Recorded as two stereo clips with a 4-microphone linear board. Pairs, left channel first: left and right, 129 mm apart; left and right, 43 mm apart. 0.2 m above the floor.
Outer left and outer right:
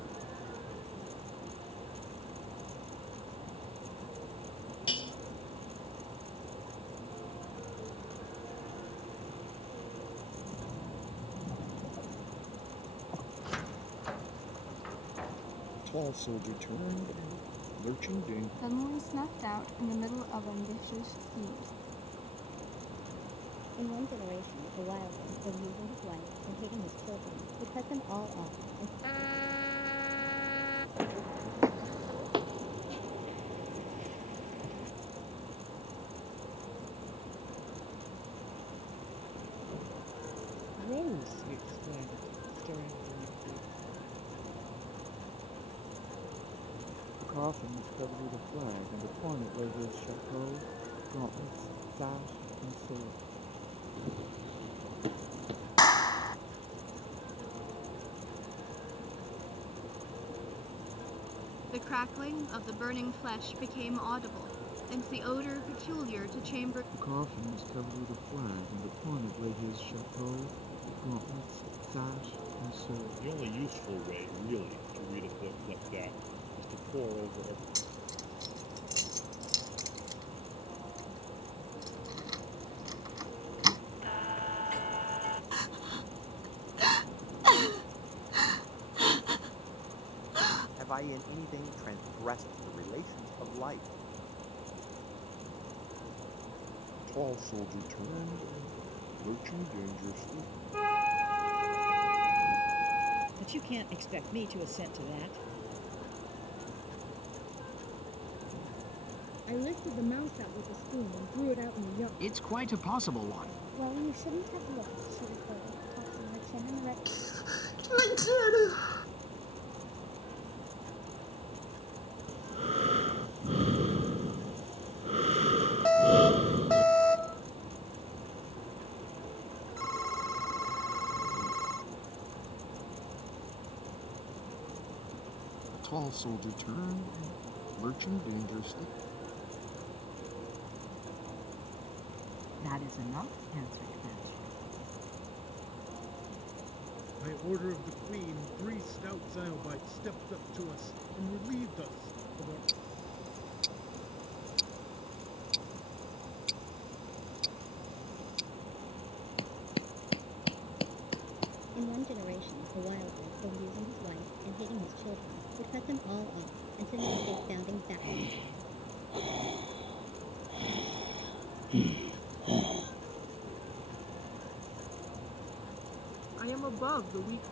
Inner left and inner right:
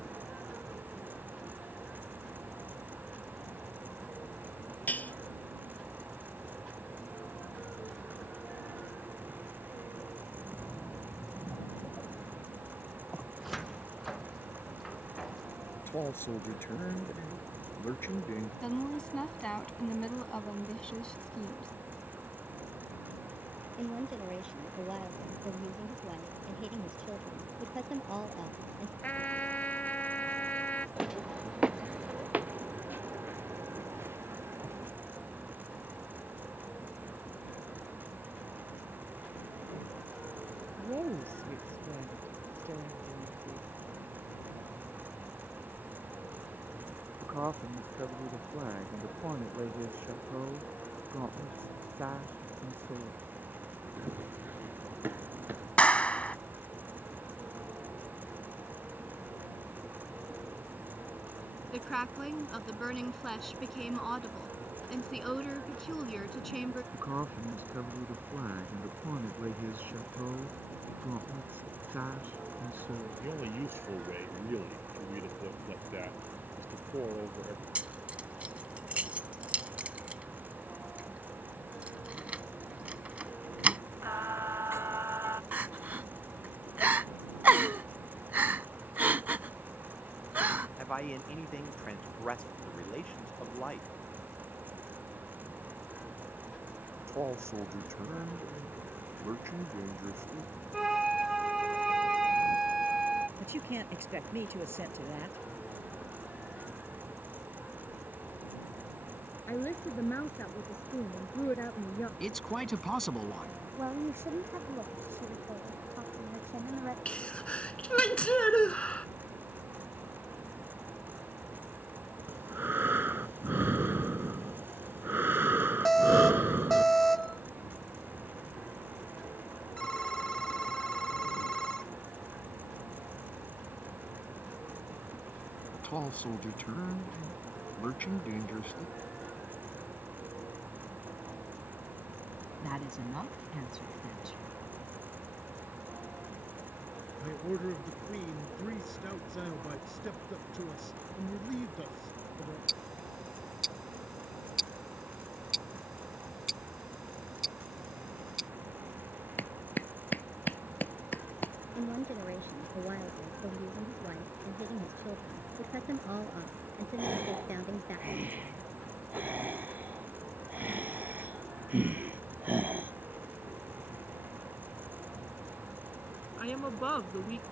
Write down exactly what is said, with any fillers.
Tall soldier turned and lurching game. Suddenly snuffed out in the middle of ambitious feat. In one generation, the wildling, abusing his wife and hating his children, would cut them all off and Rose, he exclaimed, staring at him. The coffin was covered with a flag, and upon it lay his chapeau, gauntlets, sash, and sword. The crackling of the burning flesh became audible, and the odor peculiar to chamber. The coffin was covered with a flag, and upon it lay his chapeau, gauntlets, sash, and sword. The only useful way, really, to read a book like that is to pour over everything. Have I in anything transgressed the relations of life? Tall soldier turned and lurching dangerously. But you can't expect me to assent to that. I lifted the mouse out with a spoon and threw it out in the yard. It's quite a possible one. Well, you shouldn't have looked, silly fellow, tossing your chin and let... I can't... Tall soldier turned and lurching dangerously. That is enough, answered Finch. By order of the Queen, three stout Zyobites stepped up to us and relieved us of our... In one generation, the wildling, abusing his wife and hating his children, would cut them all off and send them to founding fathers. I am above the weak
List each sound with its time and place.
4.9 s dishes clattering: 40° left (ahead or behind)
10.3 s a splash: 25° left (ahead or behind)
13.3 s a cupboard door: centre (ahead or behind)
15.8 s a man speaking: 65° left (ahead or behind)
18.6 s a woman speaking: 25° left (ahead or behind)
23.8 s a woman speaking: 20° right (ahead or behind)
29.0 s a trumpet: 35° left (ahead or behind)
31.0 s footsteps: 15° right (ahead or behind); by 34.9 s 85° right
40.8 s a woman speaking: 75° right (ahead or behind)
47.2 s a woman speaking: 55° right (ahead or behind)
54.0 s running footsteps: 50° right (ahead or behind)
55.8 s a clap: 35° left (ahead or behind)
61.7 s a woman speaking: 5° left (ahead or behind)
66.9 s a woman speaking: 50° right (ahead or behind)
73.2 s a man speaking: 65° right (ahead or behind)
77.8 s keys jangling: 30° right (ahead or behind)
84.0 s singing: 80° right
85.5 s crying: 45° right (ahead or behind)
90.8 s a man speaking: 25° left (ahead or behind)
97.0 s a man speaking: 80° right
100.7 s a flute: 15° right (ahead or behind)
103.4 s a man speaking: 65° right (ahead or behind)
109.5 s a woman speaking: 65° left (ahead or behind)
112.2 s a man speaking: 10° left (ahead or behind)
113.8 s a woman speaking: 65° right (ahead or behind)
117.0 s a sneeze: 30° left (ahead or behind)
122.3 s breathing: 60° right (ahead or behind)
125.8 s an alarm: 10° left (ahead or behind)
129.8 s a phone ringing: 25° left (ahead or behind)
135.7 s a man speaking: 40° left (ahead or behind)
142.6 s a woman speaking: 20° right (ahead or behind)
147.2 s a man speaking: 5° left (ahead or behind)
152.7 s ticking: 5° right (ahead or behind)
159.4 s a clap: 45° left (ahead or behind)
161.8 s a woman speaking: 65° right (ahead or behind)
167.0 s a gasp: 45° right (ahead or behind)
176.4 s a woman speaking: 25° left (ahead or behind)